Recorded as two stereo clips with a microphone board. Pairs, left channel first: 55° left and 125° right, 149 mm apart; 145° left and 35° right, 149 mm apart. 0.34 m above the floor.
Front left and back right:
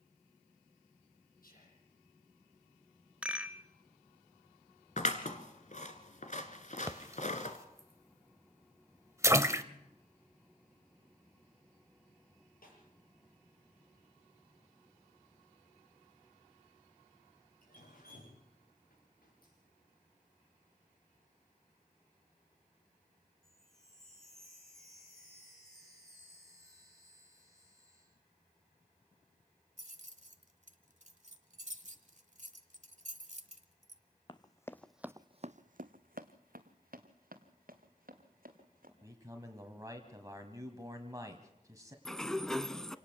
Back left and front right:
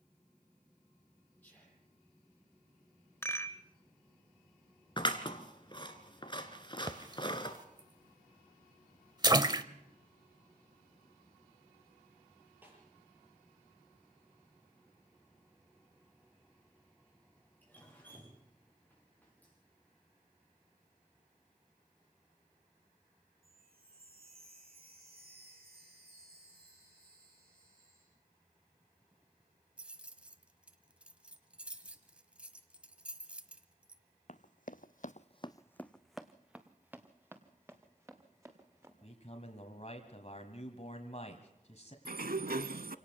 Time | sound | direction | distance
1.4 | whispering | 65° left | 8.5 m
3.2 | a rattle | 175° left | 0.9 m
5.0 | scissors | 90° left | 1.6 m
6.9 | a splash | 70° right | 0.8 m
12.6 | a snare drum | 45° left | 7 m
17.6 | dripping | 65° left | 5.5 m
23.4 | a chime | 30° right | 8.5 m
29.8 | keys jangling | 115° right | 1.3 m
34.3 | running footsteps | 115° left | 1.1 m
39.0 | a man speaking | 175° left | 1.6 m
42.0 | a sliding door | 30° right | 0.7 m